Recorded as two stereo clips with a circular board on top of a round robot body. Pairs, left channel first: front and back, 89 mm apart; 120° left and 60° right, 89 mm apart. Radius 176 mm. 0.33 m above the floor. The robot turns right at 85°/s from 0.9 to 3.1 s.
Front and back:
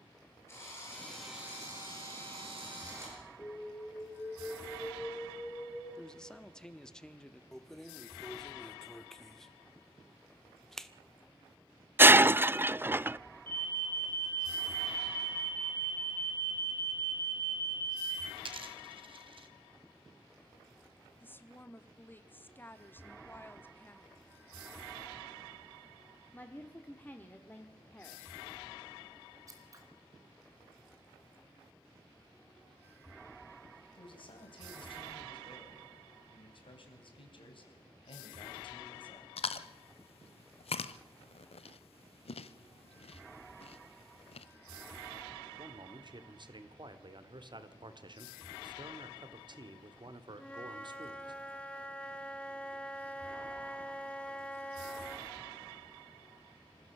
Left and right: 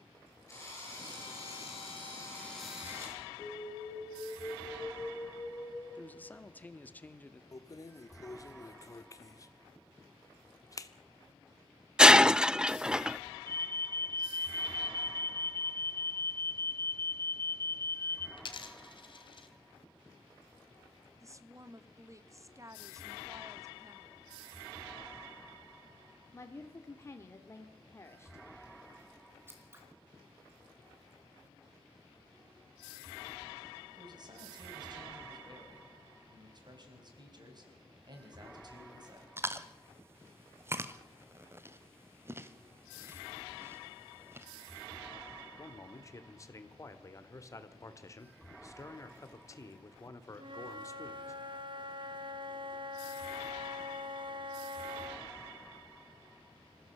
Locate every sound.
0.5 s a drill: 60° left, 8 m; by 3.2 s 110° right, 8 m
3.4 s an alarm: 35° left, 5 m
6.0 s a man speaking: 70° left, 1.2 m
7.5 s keys jangling: 85° left, 1.2 m
12.0 s breaking glass: 135° right, 0.6 m
13.5 s an alarm: 60° left, 3 m
18.4 s a dropped coin: 155° left, 1.5 m
21.2 s a woman speaking: 50° right, 1.3 m
26.3 s a woman speaking: 65° left, 1.4 m
29.5 s scissors: 125° right, 3 m
34.0 s a man speaking: 20° right, 4 m
39.4 s chewing: 5° left, 0.7 m
45.6 s a man speaking: 170° left, 1.8 m
50.4 s a flute: 75° right, 1.3 m